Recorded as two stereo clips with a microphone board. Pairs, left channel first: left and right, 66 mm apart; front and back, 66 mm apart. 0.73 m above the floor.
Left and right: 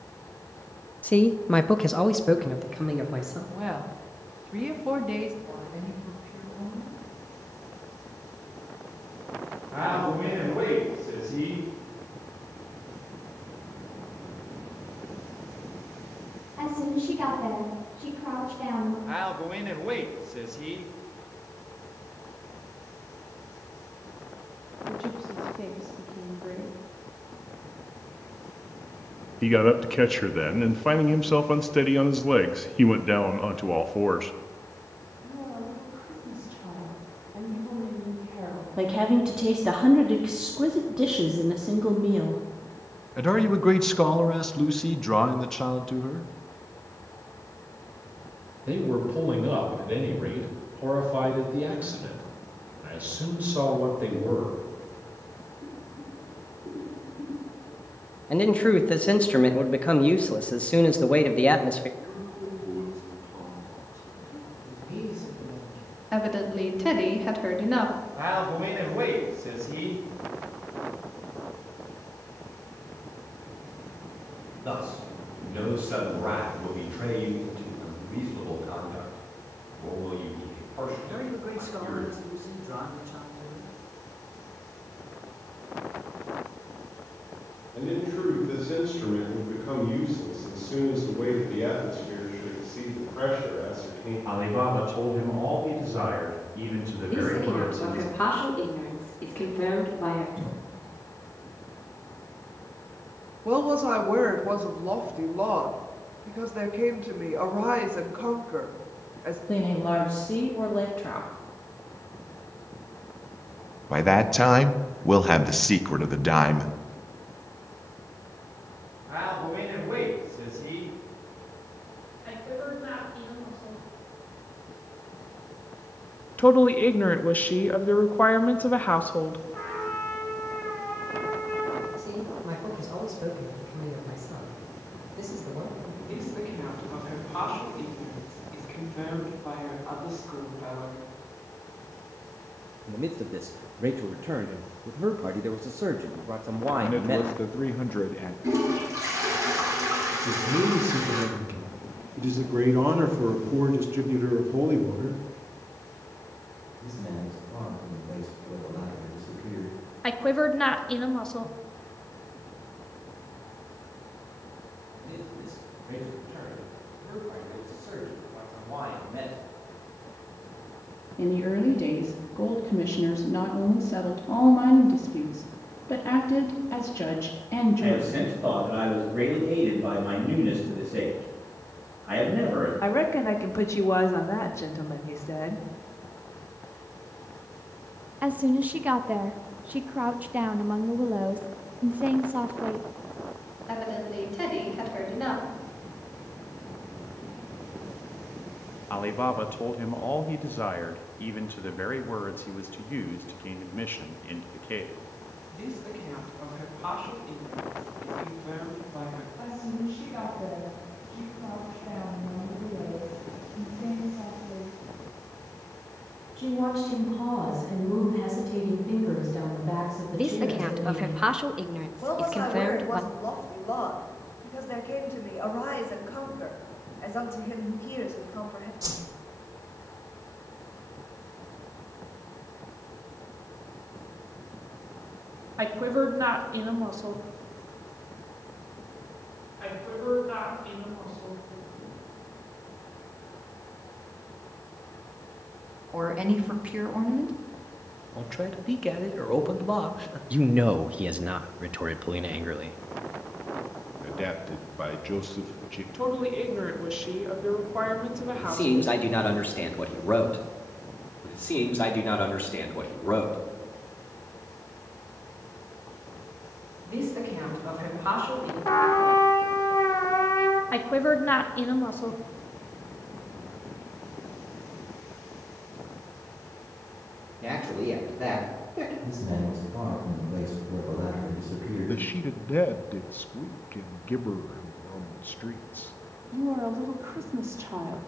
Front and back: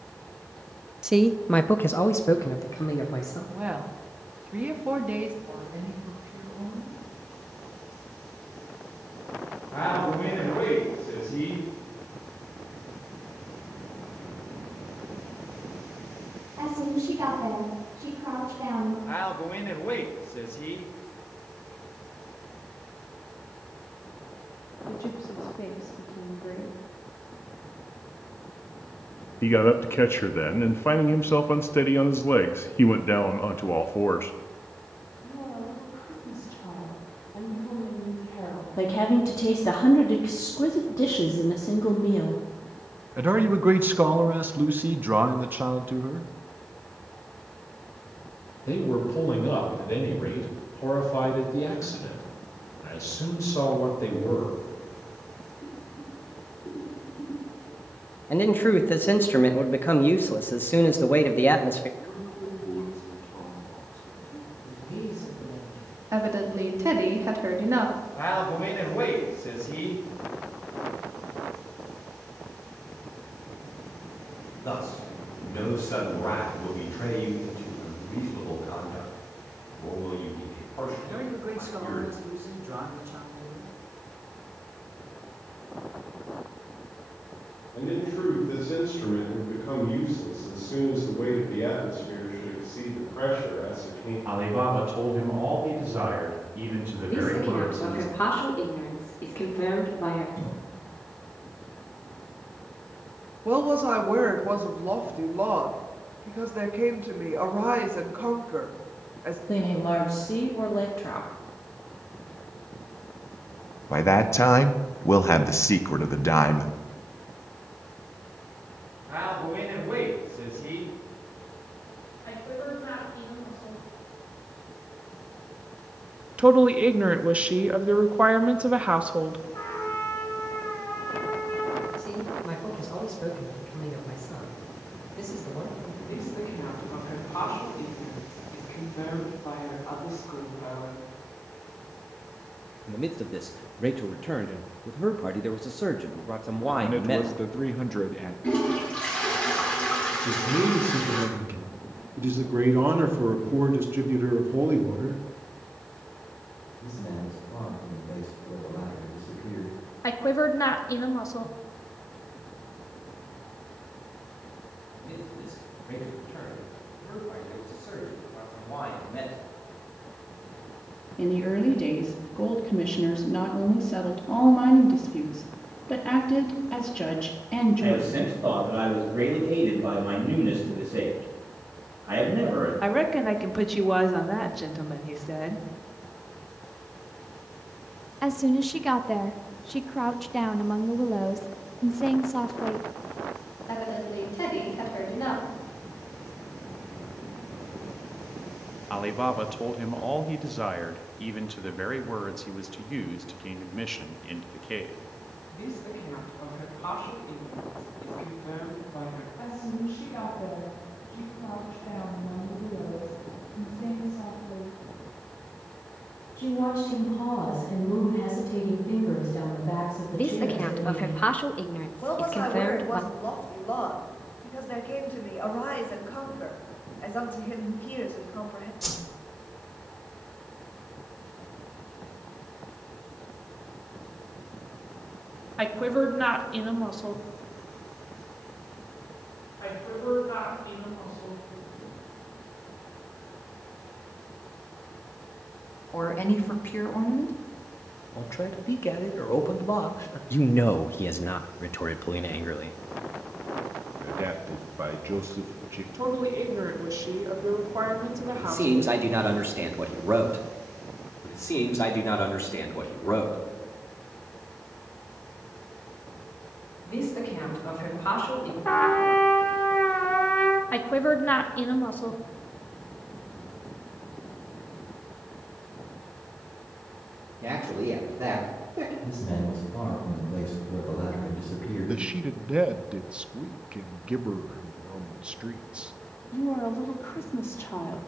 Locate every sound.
1.0 s a man speaking: 120° left, 0.5 m; by 3.4 s 10° right, 1.3 m
3.5 s a woman speaking: 150° right, 1.1 m
5.4 s a woman speaking: 145° right, 4 m
9.7 s a man speaking: 25° right, 4 m
16.6 s a woman speaking: 140° right, 5 m
19.1 s a man speaking: 10° right, 1.2 m
24.9 s a woman speaking: 10° right, 0.9 m
29.4 s a man speaking: 5° left, 0.5 m
35.2 s a woman speaking: 30° right, 4 m
38.8 s a woman speaking: 15° right, 1.0 m
43.2 s a man speaking: 165° left, 0.7 m
48.7 s a man speaking: 25° right, 3 m
55.6 s boiling: 60° right, 2.5 m
58.3 s a man speaking: 35° left, 0.8 m
62.0 s a man speaking: 45° right, 5 m
64.6 s a man speaking: 15° right, 5.5 m
66.1 s a woman speaking: straight behind, 1.6 m
68.2 s a man speaking: 45° right, 3 m
74.6 s a man speaking: 25° right, 5 m
81.0 s a man speaking: 135° right, 2.5 m
87.7 s a man speaking: 15° left, 3 m
94.2 s a man speaking: 130° right, 4.5 m
97.0 s a woman speaking: 35° left, 1.8 m
100.3 s a cough: 15° right, 5 m
103.5 s a woman speaking: 140° right, 1.0 m
109.5 s a woman speaking: 30° left, 1.1 m
113.9 s a man speaking: 5° left, 0.6 m
119.1 s a man speaking: 120° right, 4.5 m
122.2 s a woman speaking: 15° left, 4.5 m
126.4 s a woman speaking: 130° left, 0.6 m
129.5 s a trumpet: 15° left, 3.5 m
132.0 s a man speaking: 70° right, 2.5 m
136.0 s a woman speaking: 5° left, 5.5 m
142.9 s a man speaking: 90° right, 0.5 m
146.8 s a man speaking: 80° left, 0.5 m
148.4 s a toilet flushing: 65° right, 2.5 m
150.2 s a man speaking: 130° right, 1.2 m
156.8 s a man speaking: straight ahead, 3.5 m
160.0 s a woman speaking: 10° left, 0.8 m
164.9 s a man speaking: 50° right, 5 m
171.2 s a woman speaking: 55° left, 1.3 m
177.8 s a man speaking: 145° right, 3.5 m
182.8 s a woman speaking: 90° left, 1.1 m
188.2 s a woman speaking: 85° right, 0.6 m
193.7 s a woman speaking: 5° left, 3.5 m
198.9 s a man speaking: 85° left, 0.7 m
205.5 s a woman speaking: 15° right, 4.5 m
209.4 s a woman speaking: 10° right, 3.5 m
216.4 s a woman speaking: straight ahead, 4 m
220.1 s a woman speaking: 25° right, 0.7 m
222.0 s a woman speaking: 55° left, 1.7 m
228.8 s a whoosh: 85° right, 1.6 m
235.6 s a woman speaking: 95° right, 1.2 m
239.6 s a woman speaking: 5° left, 5.5 m
245.9 s a woman speaking: 25° right, 1.2 m
248.2 s a man speaking: 5° left, 1.0 m
250.3 s a man speaking: 30° right, 0.5 m
254.0 s a man speaking: straight behind, 1.0 m
255.9 s a woman speaking: 170° right, 1.3 m
258.3 s a man speaking: 145° left, 1.2 m
261.2 s a man speaking: 35° left, 1.7 m
266.9 s a woman speaking: 40° right, 4 m
268.6 s a trumpet: 60° left, 0.9 m
270.7 s a woman speaking: 50° left, 0.9 m
277.4 s a man speaking: 155° right, 1.7 m
279.0 s a man speaking: 50° right, 3.5 m
281.9 s a man speaking: 120° left, 0.5 m
286.3 s a woman speaking: 45° right, 1.2 m